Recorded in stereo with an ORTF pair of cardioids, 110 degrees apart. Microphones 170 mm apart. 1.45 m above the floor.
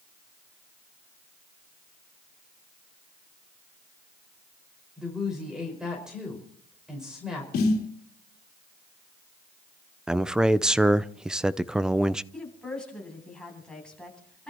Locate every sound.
5.0 s a woman speaking: 5° right, 6 m
7.5 s a snare drum: 65° left, 3.5 m
10.1 s a man speaking: 5° right, 0.6 m
12.3 s a woman speaking: 5° left, 8.5 m